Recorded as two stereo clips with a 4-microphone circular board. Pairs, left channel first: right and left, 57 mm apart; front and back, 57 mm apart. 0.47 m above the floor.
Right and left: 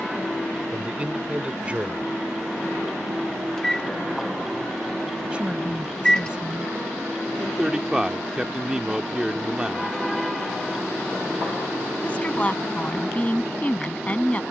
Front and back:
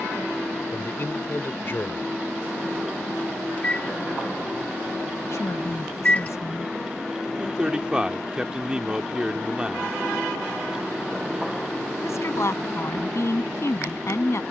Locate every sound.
0.7 s a man speaking: 30° left
3.6 s a microwave: 25° right
5.3 s a woman speaking: 20° left
7.4 s a man speaking: 145° left
12.0 s a woman speaking: 25° right